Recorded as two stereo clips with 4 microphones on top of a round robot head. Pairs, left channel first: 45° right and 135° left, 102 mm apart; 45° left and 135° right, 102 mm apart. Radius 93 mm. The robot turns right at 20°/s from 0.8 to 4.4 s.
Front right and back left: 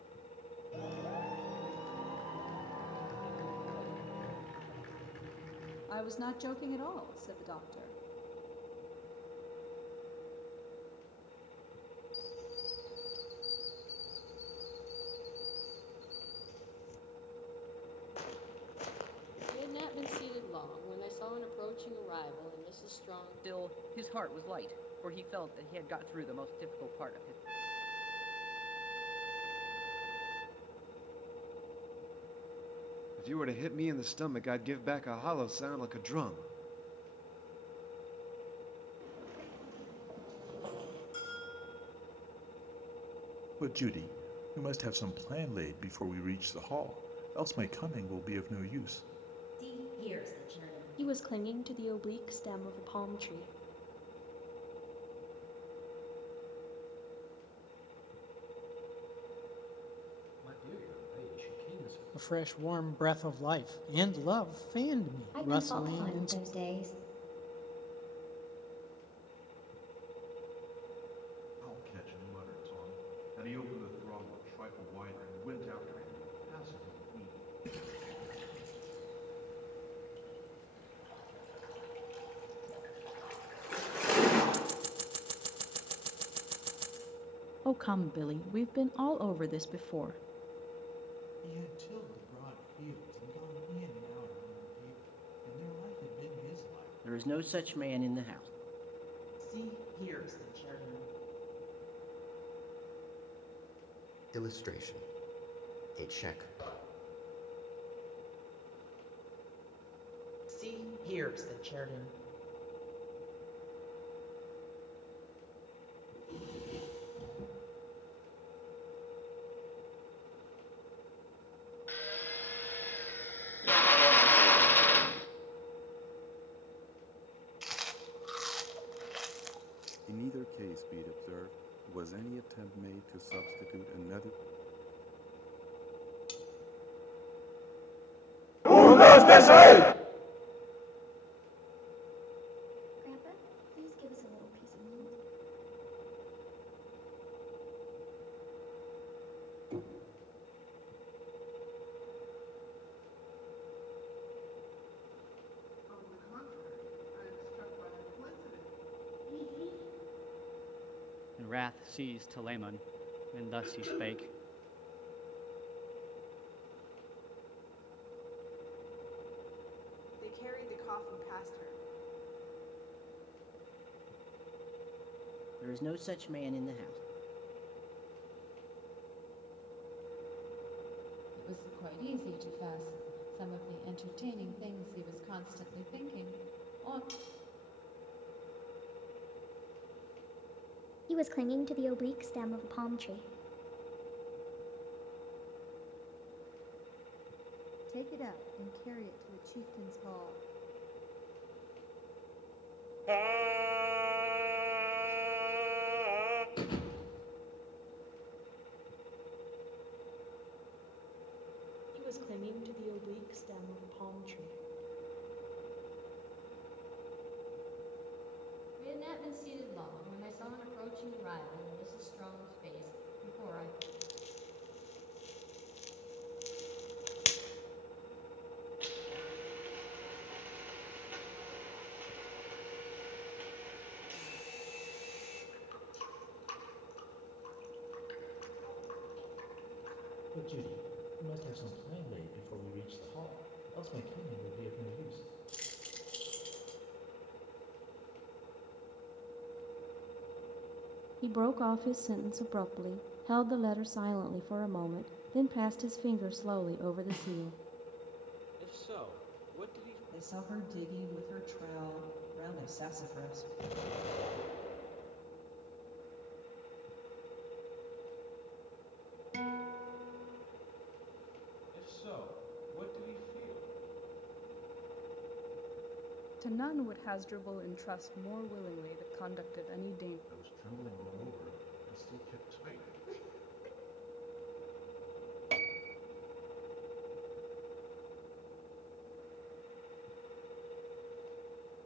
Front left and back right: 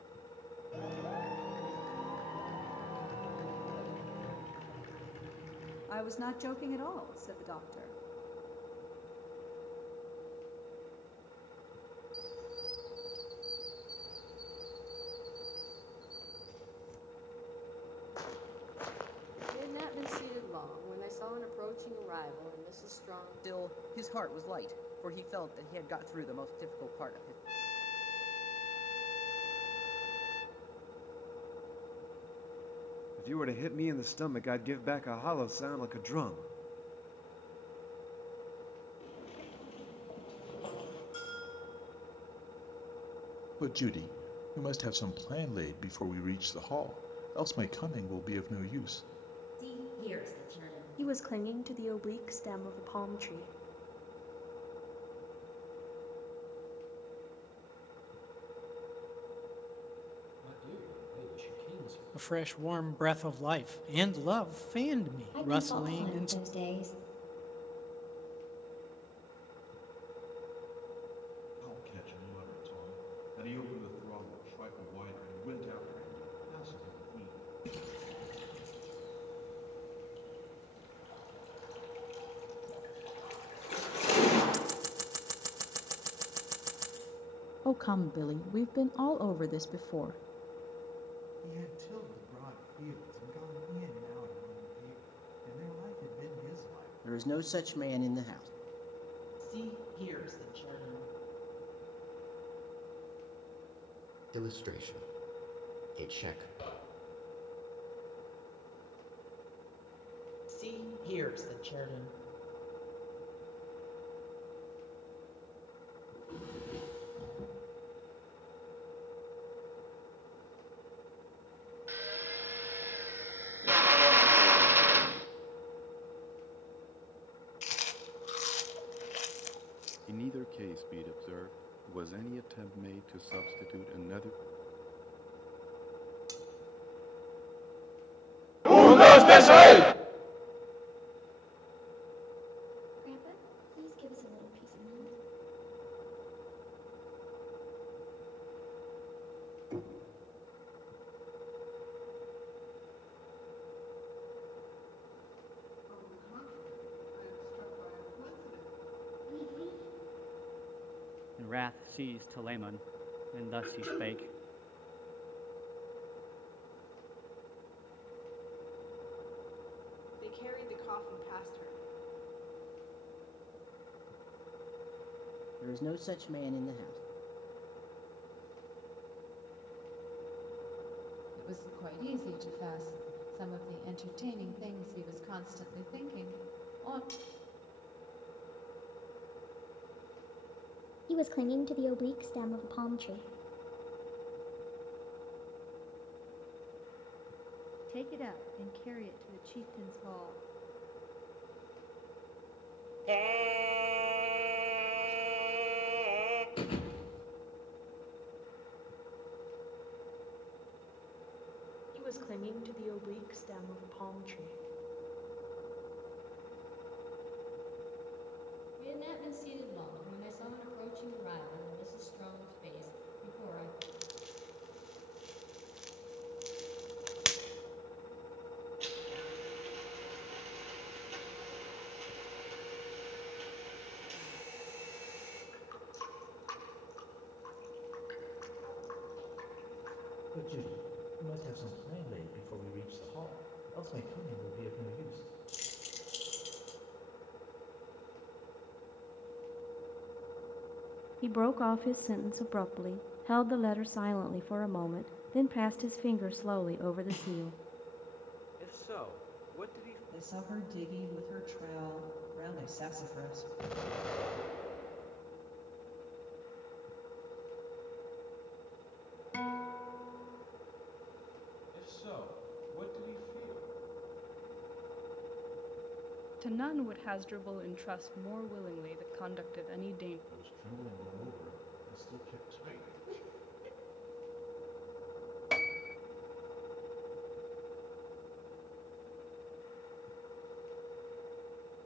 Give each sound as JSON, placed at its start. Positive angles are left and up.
{"t": 0.7, "sound": "a clap", "azimuth_deg": -40, "distance_m": 9.5}
{"t": 5.9, "sound": "a woman speaking", "azimuth_deg": -10, "distance_m": 1.6}
{"t": 12.1, "sound": "a squeak", "azimuth_deg": -50, "distance_m": 0.7}
{"t": 18.2, "sound": "footsteps", "azimuth_deg": -15, "distance_m": 1.7}
{"t": 19.5, "sound": "a woman speaking", "azimuth_deg": -75, "distance_m": 1.6}
{"t": 23.4, "sound": "a man speaking", "azimuth_deg": 75, "distance_m": 0.8}
{"t": 27.4, "sound": "a trumpet", "azimuth_deg": 55, "distance_m": 0.5}
{"t": 33.2, "sound": "a man speaking", "azimuth_deg": 70, "distance_m": 0.9}
{"t": 39.0, "sound": "footsteps", "azimuth_deg": 60, "distance_m": 4.5}
{"t": 41.1, "sound": "a bell", "azimuth_deg": -5, "distance_m": 7.0}
{"t": 43.6, "sound": "a man speaking", "azimuth_deg": 80, "distance_m": 1.0}
{"t": 49.6, "sound": "a woman speaking", "azimuth_deg": -20, "distance_m": 7.5}
{"t": 51.0, "sound": "a woman speaking", "azimuth_deg": -15, "distance_m": 1.2}
{"t": 60.4, "sound": "a man speaking", "azimuth_deg": -120, "distance_m": 4.0}
{"t": 62.1, "sound": "a man speaking", "azimuth_deg": -45, "distance_m": 0.7}
{"t": 65.3, "sound": "a woman speaking", "azimuth_deg": 35, "distance_m": 3.5}
{"t": 71.6, "sound": "a man speaking", "azimuth_deg": 45, "distance_m": 5.0}
{"t": 77.7, "sound": "a splash", "azimuth_deg": 25, "distance_m": 8.5}
{"t": 84.5, "sound": "scissors", "azimuth_deg": 165, "distance_m": 4.5}
{"t": 87.7, "sound": "a woman speaking", "azimuth_deg": 60, "distance_m": 0.7}
{"t": 91.4, "sound": "a man speaking", "azimuth_deg": -70, "distance_m": 4.5}
{"t": 97.0, "sound": "a man speaking", "azimuth_deg": 70, "distance_m": 1.2}
{"t": 99.4, "sound": "a woman speaking", "azimuth_deg": 15, "distance_m": 6.0}
{"t": 104.3, "sound": "a man speaking", "azimuth_deg": -95, "distance_m": 1.9}
{"t": 106.6, "sound": "knocking", "azimuth_deg": 10, "distance_m": 1.6}
{"t": 110.5, "sound": "a woman speaking", "azimuth_deg": 50, "distance_m": 3.5}
{"t": 116.2, "sound": "a drawer", "azimuth_deg": -30, "distance_m": 4.0}
{"t": 121.9, "sound": "a drill", "azimuth_deg": -95, "distance_m": 1.0}
{"t": 127.6, "sound": "chewing", "azimuth_deg": 45, "distance_m": 0.6}
{"t": 130.1, "sound": "a man speaking", "azimuth_deg": 160, "distance_m": 0.6}
{"t": 133.3, "sound": "a piano", "azimuth_deg": -75, "distance_m": 8.0}
{"t": 136.3, "sound": "cutlery clinking", "azimuth_deg": -80, "distance_m": 1.6}
{"t": 138.7, "sound": "a shout", "azimuth_deg": -55, "distance_m": 0.6}
{"t": 143.0, "sound": "a woman speaking", "azimuth_deg": -160, "distance_m": 4.5}
{"t": 149.7, "sound": "knocking", "azimuth_deg": 175, "distance_m": 4.5}
{"t": 155.9, "sound": "a woman speaking", "azimuth_deg": 10, "distance_m": 9.0}
{"t": 159.3, "sound": "a child speaking", "azimuth_deg": -50, "distance_m": 5.0}
{"t": 161.4, "sound": "a man speaking", "azimuth_deg": -165, "distance_m": 0.6}
{"t": 163.6, "sound": "throat clearing", "azimuth_deg": -45, "distance_m": 2.5}
{"t": 170.2, "sound": "a woman speaking", "azimuth_deg": 10, "distance_m": 2.0}
{"t": 175.6, "sound": "a man speaking", "azimuth_deg": 40, "distance_m": 0.8}
{"t": 181.4, "sound": "a woman speaking", "azimuth_deg": 175, "distance_m": 4.0}
{"t": 187.1, "sound": "cutlery clinking", "azimuth_deg": -20, "distance_m": 8.0}
{"t": 191.1, "sound": "a woman speaking", "azimuth_deg": 45, "distance_m": 0.9}
{"t": 197.9, "sound": "a woman speaking", "azimuth_deg": -25, "distance_m": 1.3}
{"t": 203.1, "sound": "singing", "azimuth_deg": -155, "distance_m": 0.9}
{"t": 206.6, "sound": "a thud", "azimuth_deg": 5, "distance_m": 2.5}
{"t": 211.9, "sound": "a woman speaking", "azimuth_deg": 125, "distance_m": 3.0}
{"t": 218.8, "sound": "a woman speaking", "azimuth_deg": 50, "distance_m": 5.5}
{"t": 223.8, "sound": "a pop", "azimuth_deg": -50, "distance_m": 1.3}
{"t": 228.8, "sound": "a blender", "azimuth_deg": -150, "distance_m": 4.5}
{"t": 234.1, "sound": "a hair dryer", "azimuth_deg": -65, "distance_m": 6.0}
{"t": 235.5, "sound": "a running tap", "azimuth_deg": -15, "distance_m": 4.5}
{"t": 240.3, "sound": "a man speaking", "azimuth_deg": -20, "distance_m": 3.0}
{"t": 245.5, "sound": "keys jangling", "azimuth_deg": 35, "distance_m": 1.9}
{"t": 251.2, "sound": "a woman speaking", "azimuth_deg": 115, "distance_m": 0.8}
{"t": 257.1, "sound": "a snare drum", "azimuth_deg": 35, "distance_m": 6.0}
{"t": 258.6, "sound": "a man speaking", "azimuth_deg": 110, "distance_m": 1.7}
{"t": 260.1, "sound": "a woman speaking", "azimuth_deg": 180, "distance_m": 4.0}
{"t": 263.6, "sound": "an explosion", "azimuth_deg": -35, "distance_m": 3.0}
{"t": 269.3, "sound": "a guitar", "azimuth_deg": 120, "distance_m": 0.7}
{"t": 271.7, "sound": "a man speaking", "azimuth_deg": -5, "distance_m": 4.5}
{"t": 276.4, "sound": "a woman speaking", "azimuth_deg": -65, "distance_m": 0.9}
{"t": 280.3, "sound": "a man speaking", "azimuth_deg": -95, "distance_m": 8.5}
{"t": 283.1, "sound": "laughter", "azimuth_deg": -100, "distance_m": 8.0}
{"t": 285.5, "sound": "a piano", "azimuth_deg": 135, "distance_m": 0.6}